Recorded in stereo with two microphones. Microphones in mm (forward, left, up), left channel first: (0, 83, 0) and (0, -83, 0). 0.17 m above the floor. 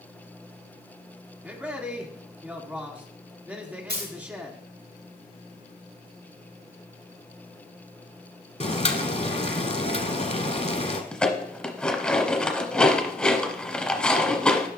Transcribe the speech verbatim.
Get ready, yelled Ross. Then as they entered the shed.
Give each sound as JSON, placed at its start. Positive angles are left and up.
{"t": 1.4, "sound": "a man speaking", "side_deg": -10, "distance_m": 1.0}
{"t": 3.9, "sound": "a dropped coin", "side_deg": -85, "distance_m": 3.0}
{"t": 8.6, "sound": "boiling", "side_deg": 45, "distance_m": 0.9}
{"t": 11.1, "sound": "dishes clattering", "side_deg": 5, "distance_m": 0.8}